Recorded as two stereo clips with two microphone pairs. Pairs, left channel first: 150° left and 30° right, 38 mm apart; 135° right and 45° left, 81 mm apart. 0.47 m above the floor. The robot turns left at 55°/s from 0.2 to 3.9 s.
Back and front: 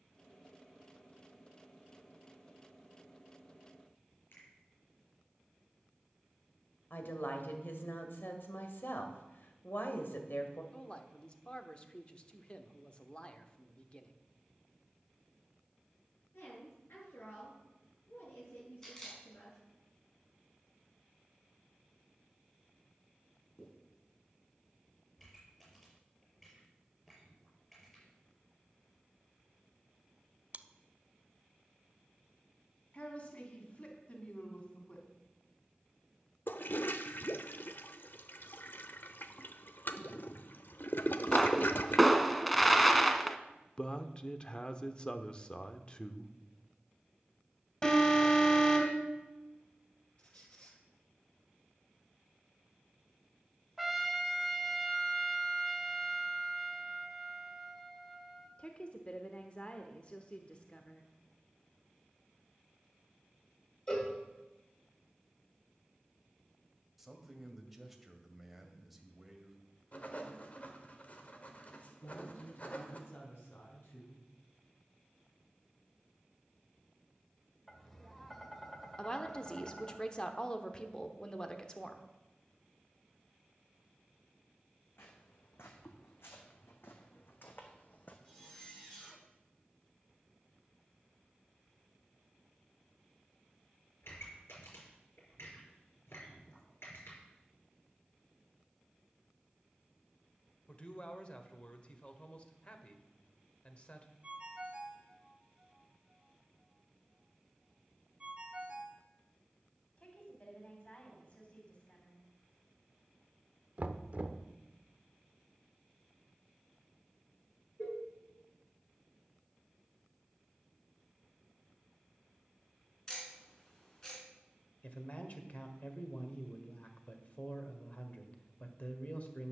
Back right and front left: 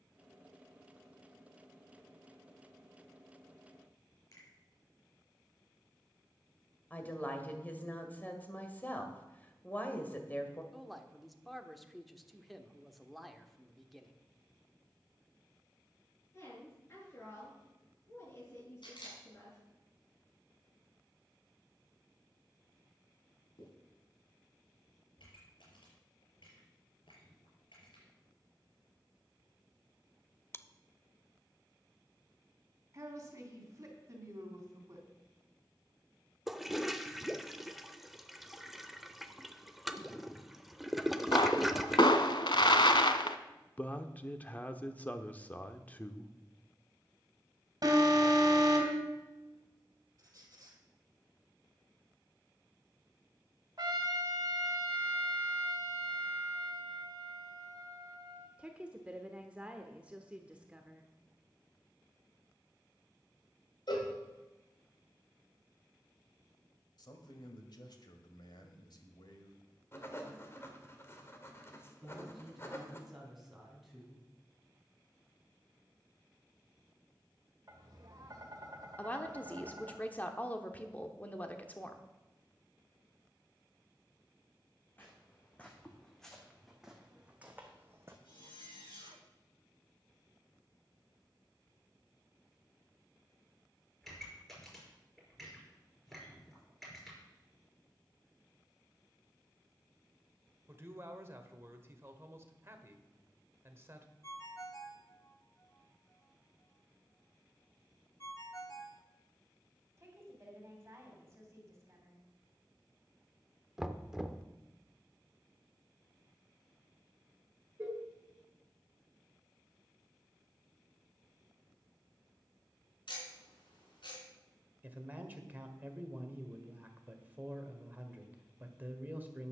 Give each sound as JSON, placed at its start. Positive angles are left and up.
{"t": 4.3, "sound": "a finger snap", "azimuth_deg": 180, "distance_m": 6.0}
{"t": 6.9, "sound": "a woman speaking", "azimuth_deg": 160, "distance_m": 1.6}
{"t": 10.7, "sound": "a man speaking", "azimuth_deg": 140, "distance_m": 1.0}
{"t": 16.3, "sound": "a woman speaking", "azimuth_deg": 175, "distance_m": 7.0}
{"t": 18.8, "sound": "a camera shutter", "azimuth_deg": -135, "distance_m": 5.0}
{"t": 23.6, "sound": "a zipper", "azimuth_deg": -145, "distance_m": 5.0}
{"t": 25.2, "sound": "a pop", "azimuth_deg": -125, "distance_m": 5.5}
{"t": 30.5, "sound": "chewing", "azimuth_deg": -75, "distance_m": 0.5}
{"t": 32.9, "sound": "a woman speaking", "azimuth_deg": 95, "distance_m": 3.0}
{"t": 36.5, "sound": "a toilet flushing", "azimuth_deg": 135, "distance_m": 0.7}
{"t": 41.3, "sound": "a pop", "azimuth_deg": -120, "distance_m": 0.9}
{"t": 43.8, "sound": "a man speaking", "azimuth_deg": -175, "distance_m": 0.8}
{"t": 47.8, "sound": "an alarm", "azimuth_deg": 80, "distance_m": 2.5}
{"t": 50.2, "sound": "a squeak", "azimuth_deg": 90, "distance_m": 2.0}
{"t": 53.8, "sound": "a trumpet", "azimuth_deg": 60, "distance_m": 1.3}
{"t": 58.6, "sound": "a woman speaking", "azimuth_deg": 115, "distance_m": 1.0}
{"t": 63.9, "sound": "a cowbell", "azimuth_deg": -140, "distance_m": 2.5}
{"t": 67.0, "sound": "a man speaking", "azimuth_deg": -115, "distance_m": 1.8}
{"t": 69.9, "sound": "writing", "azimuth_deg": 180, "distance_m": 1.6}
{"t": 72.0, "sound": "a man speaking", "azimuth_deg": 135, "distance_m": 3.5}
{"t": 77.7, "sound": "tapping", "azimuth_deg": 75, "distance_m": 1.5}
{"t": 79.0, "sound": "a woman speaking", "azimuth_deg": -170, "distance_m": 1.0}
{"t": 85.0, "sound": "footsteps", "azimuth_deg": 160, "distance_m": 2.5}
{"t": 88.2, "sound": "a zipper", "azimuth_deg": -145, "distance_m": 7.0}
{"t": 94.0, "sound": "a pop", "azimuth_deg": 140, "distance_m": 5.5}
{"t": 100.7, "sound": "a man speaking", "azimuth_deg": 100, "distance_m": 1.5}
{"t": 104.2, "sound": "a ringtone", "azimuth_deg": -90, "distance_m": 1.4}
{"t": 110.0, "sound": "a woman speaking", "azimuth_deg": 100, "distance_m": 3.5}
{"t": 113.8, "sound": "knocking", "azimuth_deg": -40, "distance_m": 0.7}
{"t": 117.8, "sound": "a cowbell", "azimuth_deg": 115, "distance_m": 3.5}
{"t": 123.1, "sound": "ticking", "azimuth_deg": -140, "distance_m": 4.5}
{"t": 124.8, "sound": "a man speaking", "azimuth_deg": 110, "distance_m": 1.7}